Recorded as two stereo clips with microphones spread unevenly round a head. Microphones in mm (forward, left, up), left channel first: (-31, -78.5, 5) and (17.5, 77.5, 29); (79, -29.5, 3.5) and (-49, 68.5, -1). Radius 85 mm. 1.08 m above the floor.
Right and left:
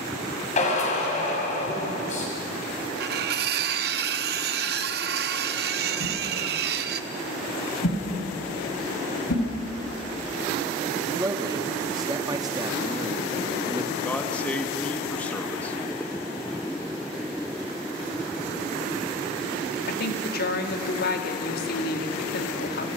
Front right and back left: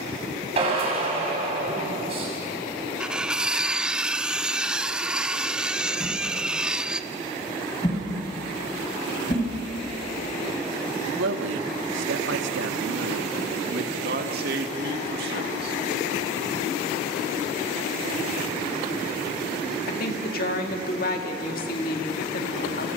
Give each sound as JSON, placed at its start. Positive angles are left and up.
{"t": 0.6, "sound": "a drill", "azimuth_deg": -155, "distance_m": 5.5}
{"t": 3.0, "sound": "cutlery clinking", "azimuth_deg": 60, "distance_m": 0.8}
{"t": 6.0, "sound": "a whoosh", "azimuth_deg": -105, "distance_m": 7.0}
{"t": 11.2, "sound": "a man speaking", "azimuth_deg": 145, "distance_m": 1.8}
{"t": 14.0, "sound": "a man speaking", "azimuth_deg": 175, "distance_m": 2.0}
{"t": 19.9, "sound": "a woman speaking", "azimuth_deg": -80, "distance_m": 2.5}